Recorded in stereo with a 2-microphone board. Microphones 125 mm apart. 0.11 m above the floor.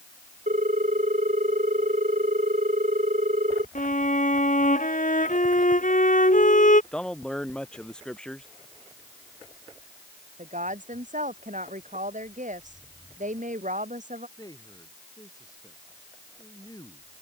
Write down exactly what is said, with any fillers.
Donald learned much of the scriptures. The gods themselves cannot recall their gifts. They may rob us of... They heard, they suspected, they knew.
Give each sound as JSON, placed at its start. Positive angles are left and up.
{"t": 0.5, "sound": "a ringtone", "side_deg": -80}
{"t": 3.8, "sound": "a violin", "side_deg": 80}
{"t": 6.9, "sound": "a man speaking", "side_deg": 5}
{"t": 10.4, "sound": "a woman speaking", "side_deg": -75}
{"t": 14.4, "sound": "a man speaking", "side_deg": 30}